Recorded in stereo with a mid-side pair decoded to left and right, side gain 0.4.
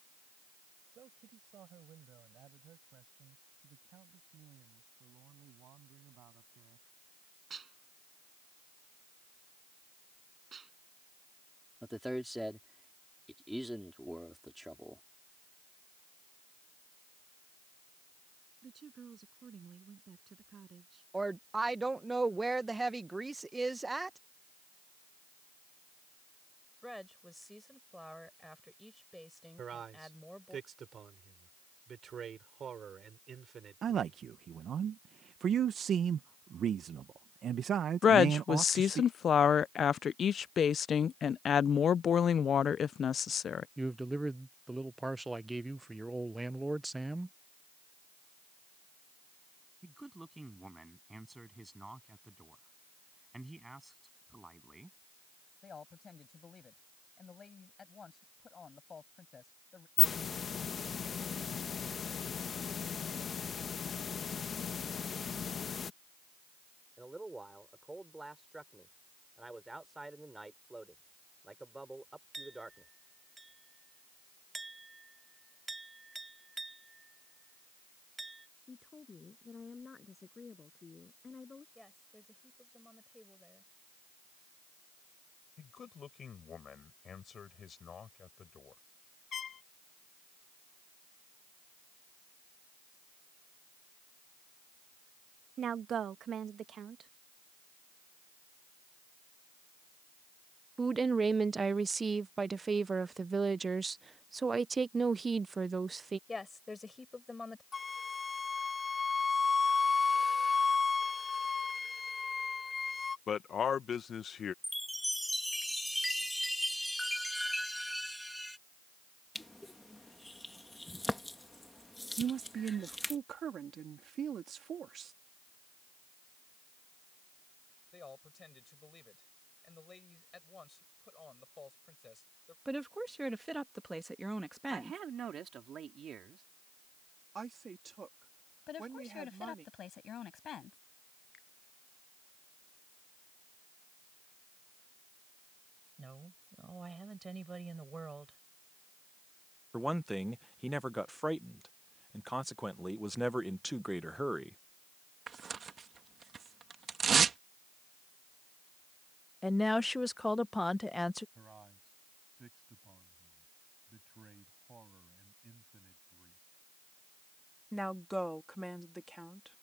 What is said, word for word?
So Kitty sought her window and added her question to the countless millions forlornly wandering about up there. But the third said, "It isn't worth the trouble." The two girls accordingly went back to the cottage. Or I don't know where the heavy grease is at. Dredge with seasoned flour after each basting. Her eyes, add more fixed upon him, betrayed horror and infinite... I like you, he went on, for you seem reasonable. And besides... Dredge with seasoned flour after each basting and add more boiling water if necessary. You have delivered the little parcel I gave you for your old landlord, Sam? A good-looking woman answered his knock at the door, and he asked politely... They all pretended to believe it, and the ladies at once put on the false princess. The In a little while, a cold blast struck me, and I was outside in the night floating, like a bubble up through the darkness. You told me that I am not disagreeable to you, and I believe... Yes, there's a heap of them on the table there. A good-looking woman answered his knock at the door. Now go, commanded the Count. Food and raiment I receive by the favor of the villagers, so I take no heed for those things. Yes, there's a heap of them on the table. But our business here... You must be in the full current and feel its force. They all pretended to believe it, and the ladies at once put on the false princess. The but of course you're to fit up the place at your own expense. I have noticed of late years. I say took. But of when course you're to fit money. up the place at your own expense. No, no, I haven't anybody in the world. For one thing, he never got frightened, and consequently was never in too great a hurry. And now she was called upon to answer. Her eyes, fixed upon him, betrayed horror and infinite grief. Now go, commanded the Count.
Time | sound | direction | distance
0.9 | a man speaking | 70° right | ?
7.5 | dishes clattering | 45° right | ?
11.8 | a man speaking | straight ahead | ?
18.6 | a woman speaking | 50° right | ?
21.1 | a woman speaking | 20° right | ?
26.8 | a woman speaking | 5° left | ?
29.6 | a man speaking | 55° right | ?
33.8 | a man speaking | 60° right | ?
38.0 | a woman speaking | 55° left | ?
43.8 | a man speaking | 15° right | ?
49.8 | a man speaking | 15° right | ?
55.6 | a man speaking | 45° left | ?
60.0 | a hiss | 50° left | ?
67.0 | a man speaking | 15° right | ?
72.3 | a clink | 20° right | ?
78.7 | a woman speaking | 35° left | ?
81.8 | a woman speaking | 5° left | ?
85.6 | a man speaking | 50° left | ?
89.3 | a trumpet | 60° left | ?
95.6 | a woman speaking | 65° right | ?
100.8 | a woman speaking | 35° right | ?
106.3 | a woman speaking | 30° left | ?
107.7 | a flute | 35° left | ?
113.3 | a man speaking | 55° left | ?
114.6 | a chime | straight ahead | ?
119.3 | crushing | 10° left | ?
122.2 | a woman speaking | 60° right | ?
127.9 | a man speaking | 35° left | ?
132.7 | a woman speaking | 15° right | ?
134.7 | a man speaking | 60° right | ?
137.3 | a woman speaking | 40° right | ?
138.7 | a woman speaking | 65° left | ?
141.3 | a finger snap | 60° left | ?
146.0 | a woman speaking | 30° right | ?
149.7 | a man speaking | 5° right | ?
155.3 | tearing paper | 50° right | ?
159.4 | a woman speaking | 15° left | ?
161.3 | a man speaking | 30° right | ?
167.7 | a woman speaking | straight ahead | ?